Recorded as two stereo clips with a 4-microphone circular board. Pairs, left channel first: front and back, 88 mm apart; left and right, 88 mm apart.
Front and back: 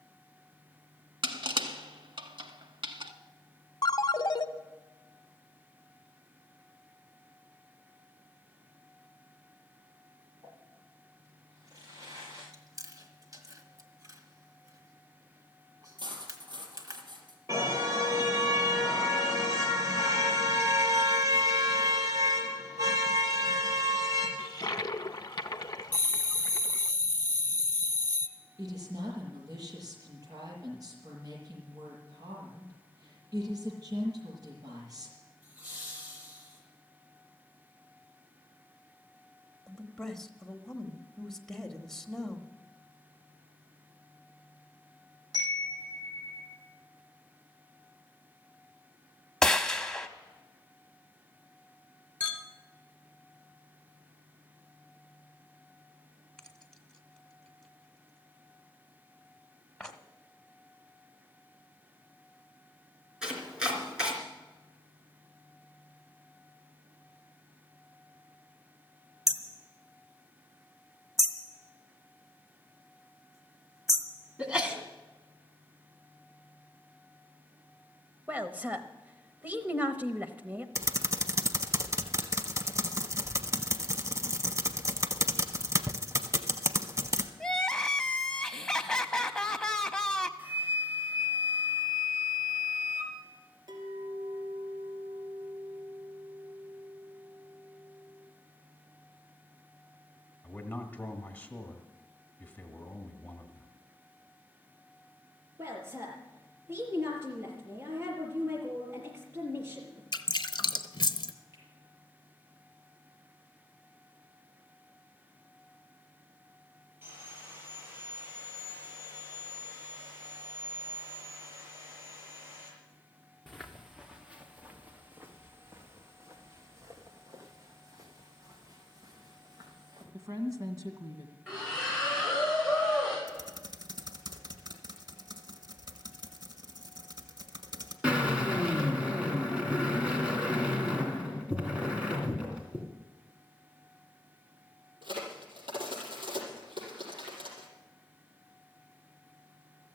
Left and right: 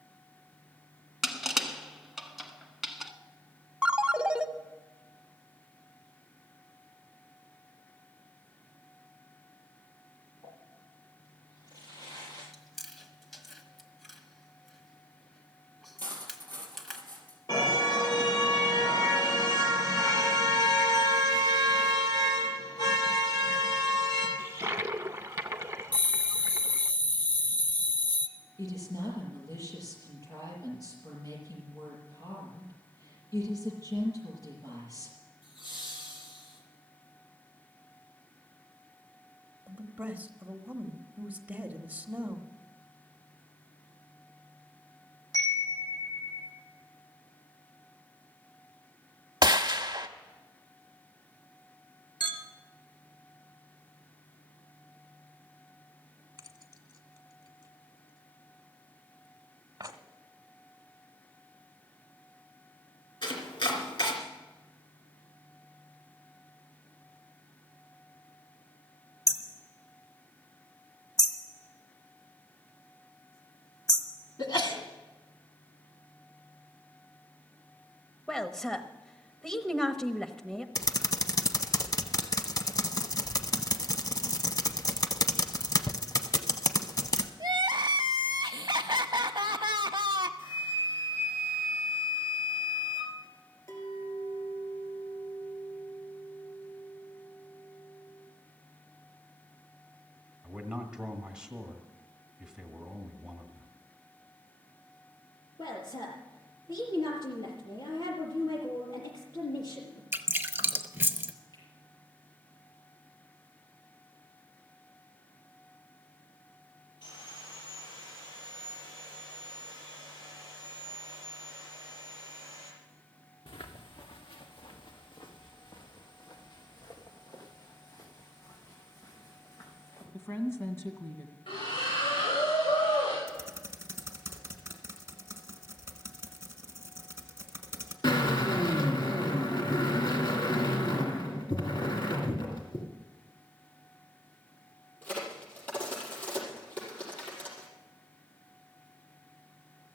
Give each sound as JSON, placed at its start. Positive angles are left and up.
{"t": 1.2, "sound": "crushing", "azimuth_deg": 180, "distance_m": 1.1}
{"t": 3.8, "sound": "a ringtone", "azimuth_deg": -15, "distance_m": 0.6}
{"t": 10.4, "sound": "crumpling", "azimuth_deg": 125, "distance_m": 9.0}
{"t": 12.5, "sound": "chewing", "azimuth_deg": 175, "distance_m": 1.5}
{"t": 16.0, "sound": "cutlery clinking", "azimuth_deg": 155, "distance_m": 3.5}
{"t": 17.5, "sound": "a car horn", "azimuth_deg": 130, "distance_m": 4.0}
{"t": 24.4, "sound": "a toilet flushing", "azimuth_deg": -40, "distance_m": 0.6}
{"t": 25.9, "sound": "a bell", "azimuth_deg": -70, "distance_m": 1.1}
{"t": 28.6, "sound": "a woman speaking", "azimuth_deg": 135, "distance_m": 7.5}
{"t": 35.4, "sound": "laughter", "azimuth_deg": 105, "distance_m": 9.0}
{"t": 39.7, "sound": "a man speaking", "azimuth_deg": -75, "distance_m": 1.1}
{"t": 45.3, "sound": "a chime", "azimuth_deg": 135, "distance_m": 7.0}
{"t": 49.4, "sound": "a gunshot", "azimuth_deg": -80, "distance_m": 0.8}
{"t": 52.2, "sound": "a clink", "azimuth_deg": 75, "distance_m": 1.4}
{"t": 56.4, "sound": "keys jangling", "azimuth_deg": -80, "distance_m": 1.3}
{"t": 63.2, "sound": "chopping", "azimuth_deg": 100, "distance_m": 3.0}
{"t": 69.3, "sound": "hammering", "azimuth_deg": 95, "distance_m": 1.4}
{"t": 74.4, "sound": "a sneeze", "azimuth_deg": 105, "distance_m": 2.5}
{"t": 78.3, "sound": "a woman speaking", "azimuth_deg": 160, "distance_m": 0.9}
{"t": 80.8, "sound": "typing on a keyboard", "azimuth_deg": 130, "distance_m": 0.7}
{"t": 87.4, "sound": "crying", "azimuth_deg": -80, "distance_m": 0.6}
{"t": 90.4, "sound": "a flute", "azimuth_deg": 115, "distance_m": 3.5}
{"t": 93.7, "sound": "a clink", "azimuth_deg": 140, "distance_m": 3.0}
{"t": 100.4, "sound": "a man speaking", "azimuth_deg": -25, "distance_m": 1.5}
{"t": 105.6, "sound": "a woman speaking", "azimuth_deg": 120, "distance_m": 5.0}
{"t": 110.1, "sound": "dripping", "azimuth_deg": -30, "distance_m": 0.7}
{"t": 111.5, "sound": "a finger snap", "azimuth_deg": 125, "distance_m": 6.5}
{"t": 117.0, "sound": "sawing", "azimuth_deg": 115, "distance_m": 6.0}
{"t": 123.5, "sound": "footsteps", "azimuth_deg": 85, "distance_m": 1.4}
{"t": 130.1, "sound": "a woman speaking", "azimuth_deg": 145, "distance_m": 1.8}
{"t": 131.5, "sound": "a splash", "azimuth_deg": 95, "distance_m": 7.0}
{"t": 133.3, "sound": "typing on a keyboard", "azimuth_deg": -150, "distance_m": 1.4}
{"t": 138.0, "sound": "a drill", "azimuth_deg": 105, "distance_m": 3.0}
{"t": 145.0, "sound": "a crack", "azimuth_deg": 160, "distance_m": 5.5}